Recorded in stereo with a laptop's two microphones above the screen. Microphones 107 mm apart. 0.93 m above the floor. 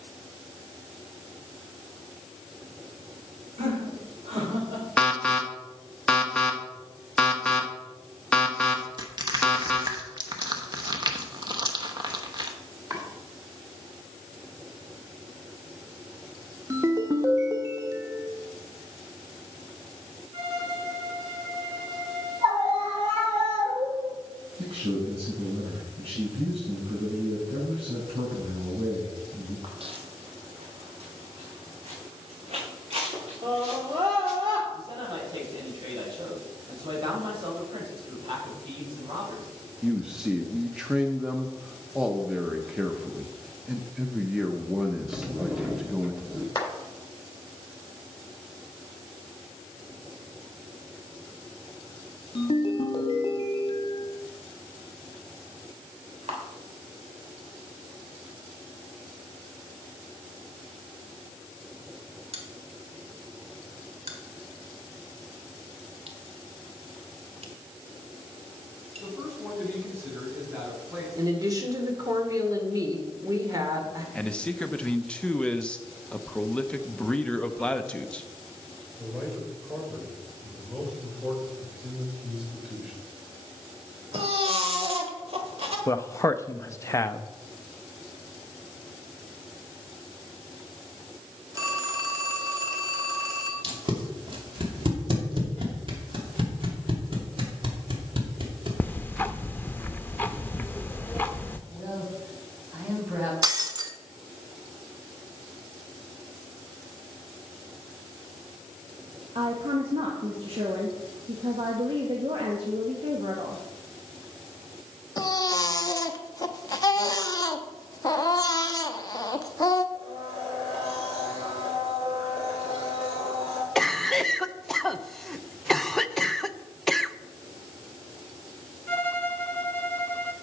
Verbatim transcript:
Picture of this in the letter, and she abused him for that he had ever sent Torpenhow away. Oh, you said I might take any trade I chose, and so I bound myself apprentice to a pack of thieves and robbers. You see, we train them all very carefully, and every year one is selected to go into the... In addition to the cornmeal and meat, we have... A and a secret between two is a prolific breeder of latitudes. The life of the property is the most important human institution. What a heart he must have. I promise not, Mister Sherwin, because I believe that your answer will be favorable.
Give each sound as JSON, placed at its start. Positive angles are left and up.
{"t": 3.6, "sound": "laughter", "side_deg": -80, "distance_m": 4.5}
{"t": 5.0, "sound": "an alarm", "side_deg": 10, "distance_m": 1.6}
{"t": 8.8, "sound": "crushing", "side_deg": -45, "distance_m": 0.9}
{"t": 12.9, "sound": "chopping", "side_deg": -35, "distance_m": 2.5}
{"t": 16.7, "sound": "a ringtone", "side_deg": -30, "distance_m": 0.7}
{"t": 20.3, "sound": "a violin", "side_deg": -50, "distance_m": 2.5}
{"t": 22.4, "sound": "a scream", "side_deg": -70, "distance_m": 2.5}
{"t": 24.6, "sound": "a man speaking", "side_deg": -60, "distance_m": 6.5}
{"t": 29.6, "sound": "footsteps", "side_deg": -60, "distance_m": 1.9}
{"t": 33.4, "sound": "a scream", "side_deg": -45, "distance_m": 2.5}
{"t": 34.7, "sound": "a man speaking", "side_deg": -50, "distance_m": 5.5}
{"t": 39.8, "sound": "a man speaking", "side_deg": -5, "distance_m": 0.6}
{"t": 45.1, "sound": "a sliding door", "side_deg": -10, "distance_m": 1.9}
{"t": 46.5, "sound": "a clap", "side_deg": 30, "distance_m": 3.5}
{"t": 52.4, "sound": "a ringtone", "side_deg": 55, "distance_m": 1.6}
{"t": 56.3, "sound": "a camera shutter", "side_deg": -80, "distance_m": 2.5}
{"t": 62.3, "sound": "a bell", "side_deg": -70, "distance_m": 1.5}
{"t": 69.0, "sound": "a man speaking", "side_deg": -25, "distance_m": 6.0}
{"t": 71.2, "sound": "a woman speaking", "side_deg": -35, "distance_m": 2.5}
{"t": 74.2, "sound": "a man speaking", "side_deg": 10, "distance_m": 0.7}
{"t": 79.0, "sound": "a man speaking", "side_deg": -5, "distance_m": 4.5}
{"t": 84.1, "sound": "a baby crying", "side_deg": -65, "distance_m": 1.5}
{"t": 85.9, "sound": "a man speaking", "side_deg": 30, "distance_m": 0.7}
{"t": 91.5, "sound": "a phone ringing", "side_deg": -35, "distance_m": 1.2}
{"t": 93.6, "sound": "tape being pulled", "side_deg": -50, "distance_m": 2.5}
{"t": 98.8, "sound": "ticking", "side_deg": 20, "distance_m": 0.6}
{"t": 101.7, "sound": "a man speaking", "side_deg": -20, "distance_m": 5.0}
{"t": 103.4, "sound": "breaking glass", "side_deg": -40, "distance_m": 1.0}
{"t": 109.3, "sound": "a woman speaking", "side_deg": -60, "distance_m": 1.4}
{"t": 115.2, "sound": "a baby crying", "side_deg": 35, "distance_m": 0.8}
{"t": 119.9, "sound": "a blender", "side_deg": -75, "distance_m": 3.0}
{"t": 123.8, "sound": "a cough", "side_deg": 5, "distance_m": 0.5}
{"t": 128.9, "sound": "a violin", "side_deg": 20, "distance_m": 0.8}